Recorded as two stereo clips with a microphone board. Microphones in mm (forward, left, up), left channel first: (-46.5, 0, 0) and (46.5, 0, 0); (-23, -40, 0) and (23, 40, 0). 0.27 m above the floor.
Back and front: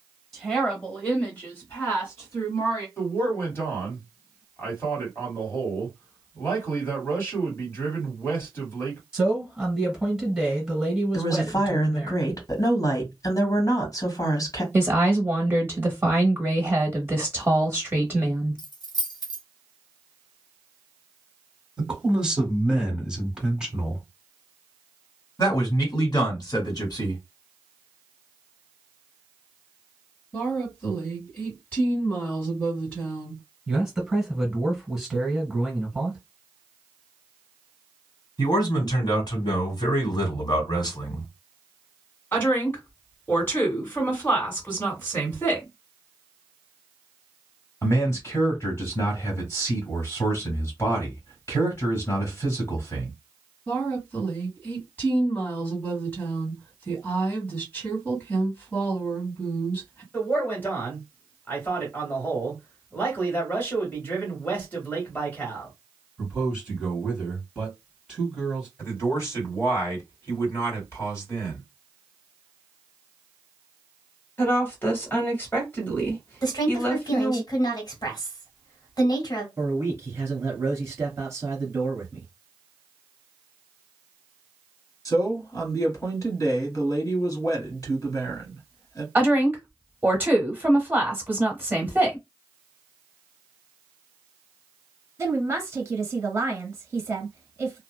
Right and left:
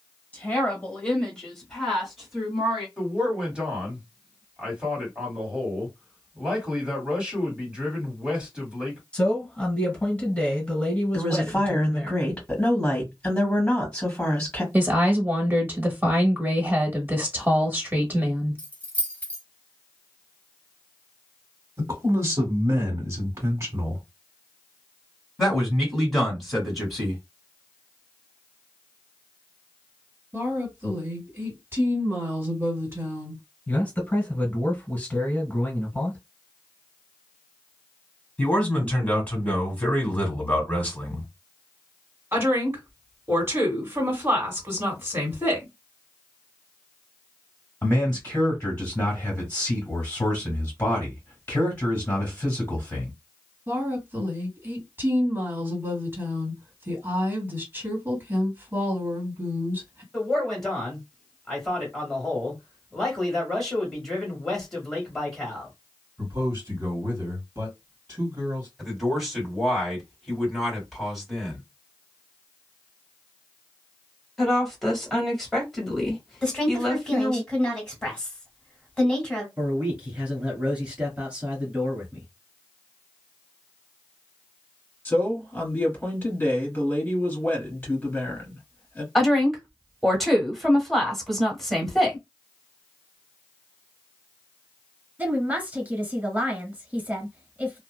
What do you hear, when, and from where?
0.3 s a woman speaking: 90° right, 1.3 m; by 2.9 s 140° left, 1.8 m
3.0 s a man speaking: 135° left, 1.8 m
9.1 s a man speaking: 70° right, 1.4 m
11.1 s a woman speaking: 165° left, 1.9 m
14.7 s a woman speaking: 25° left, 0.9 m
18.6 s keys jangling: 175° left, 1.6 m
21.8 s a man speaking: 75° left, 1.3 m
25.4 s a man speaking: 150° left, 1.7 m
30.3 s a woman speaking: 110° left, 2 m
33.7 s a man speaking: 80° right, 1.5 m
38.4 s a man speaking: 175° left, 1.6 m
42.3 s a woman speaking: 115° left, 1.7 m
47.8 s a man speaking: 165° right, 1.3 m
53.7 s a woman speaking: 115° left, 2 m
60.1 s a man speaking: 160° left, 1.3 m
66.2 s a man speaking: 80° left, 1.8 m
68.8 s a man speaking: 145° left, 1.9 m
74.4 s a woman speaking: 155° left, 1.4 m
76.4 s a woman speaking: 160° left, 1.5 m
79.6 s a man speaking: 5° left, 1.5 m
85.0 s a man speaking: 175° right, 1.5 m
89.2 s a woman speaking: 35° right, 0.9 m
95.2 s a woman speaking: 10° left, 1.1 m